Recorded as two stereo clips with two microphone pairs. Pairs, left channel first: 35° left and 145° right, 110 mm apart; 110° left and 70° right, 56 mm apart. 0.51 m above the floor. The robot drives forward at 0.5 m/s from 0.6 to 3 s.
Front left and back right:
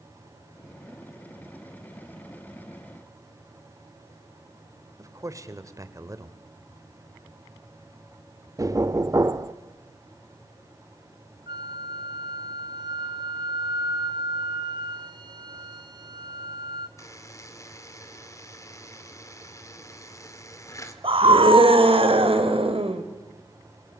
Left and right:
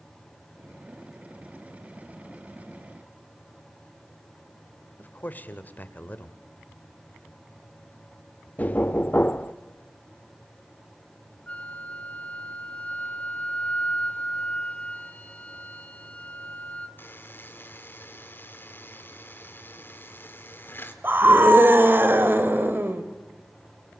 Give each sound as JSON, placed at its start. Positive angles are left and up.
{"t": 5.0, "sound": "a man speaking", "azimuth_deg": 160, "distance_m": 1.5}
{"t": 8.6, "sound": "knocking", "azimuth_deg": 160, "distance_m": 0.7}
{"t": 11.5, "sound": "a flute", "azimuth_deg": 175, "distance_m": 1.4}
{"t": 17.0, "sound": "a buzzer", "azimuth_deg": 85, "distance_m": 1.8}
{"t": 21.0, "sound": "a scream", "azimuth_deg": -115, "distance_m": 2.0}